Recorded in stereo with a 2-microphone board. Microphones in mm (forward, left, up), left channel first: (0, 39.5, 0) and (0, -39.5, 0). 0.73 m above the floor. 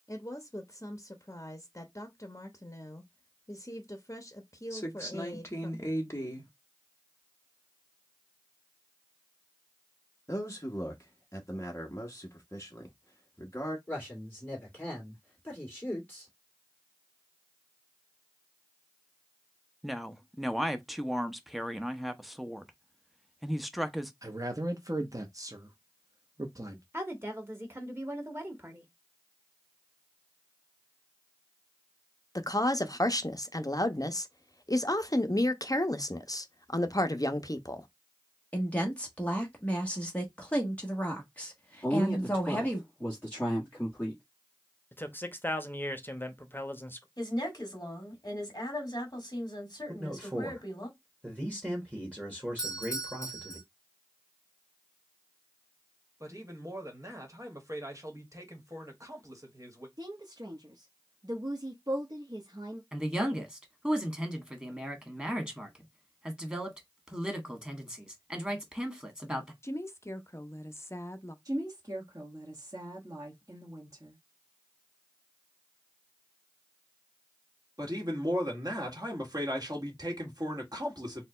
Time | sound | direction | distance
0.1 | a woman speaking | 35° left (ahead or behind) | 0.7 m
4.7 | a woman speaking | 35° left (ahead or behind) | 1.3 m
10.3 | a man speaking | 35° left (ahead or behind) | 0.9 m
13.9 | a man speaking | 25° left (ahead or behind) | 2 m
19.8 | a woman speaking | centre (ahead or behind) | 0.5 m
24.2 | a man speaking | 45° right (ahead or behind) | 0.8 m
26.9 | a woman speaking | 30° right (ahead or behind) | 1.3 m
32.4 | a woman speaking | 50° left (ahead or behind) | 0.6 m
38.5 | a woman speaking | 15° left (ahead or behind) | 1.1 m
41.8 | a man speaking | 15° left (ahead or behind) | 1.5 m
44.9 | a man speaking | 25° left (ahead or behind) | 0.7 m
47.2 | a woman speaking | 50° left (ahead or behind) | 2 m
49.9 | a man speaking | 20° right (ahead or behind) | 1.3 m
52.6 | a doorbell | 40° left (ahead or behind) | 2.0 m
56.2 | a man speaking | 40° right (ahead or behind) | 1.5 m
60.0 | a woman speaking | 55° right (ahead or behind) | 0.8 m
62.9 | a man speaking | 15° right (ahead or behind) | 1.4 m
69.6 | a woman speaking | 35° left (ahead or behind) | 0.6 m
71.5 | a woman speaking | 40° right (ahead or behind) | 1.4 m
77.8 | a man speaking | 55° right (ahead or behind) | 1.6 m